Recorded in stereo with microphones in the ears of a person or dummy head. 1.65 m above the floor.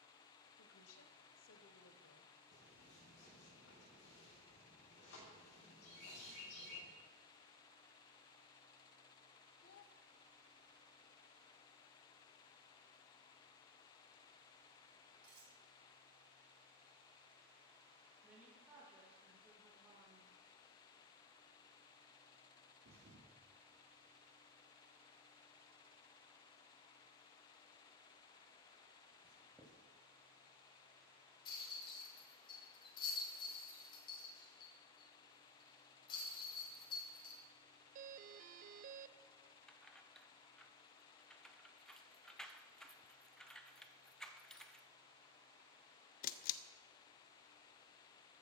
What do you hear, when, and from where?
0.6 s a woman speaking: 85° left, 1.1 m
2.5 s a bird: 75° left (ahead or behind), 6 m
9.6 s a child speaking: 55° left (ahead or behind), 0.8 m
15.2 s cutlery clinking: 70° right (ahead or behind), 1.9 m
18.2 s a woman speaking: 10° right (ahead or behind), 2.5 m
22.9 s a thud: 70° right (ahead or behind), 4 m
29.2 s writing: centre (ahead or behind), 1.6 m
31.4 s a rattle: 25° left (ahead or behind), 3 m
38.0 s a doorbell: 45° right (ahead or behind), 0.5 m
39.7 s keys jangling: centre (ahead or behind), 0.6 m
46.2 s a camera shutter: 50° left (ahead or behind), 0.7 m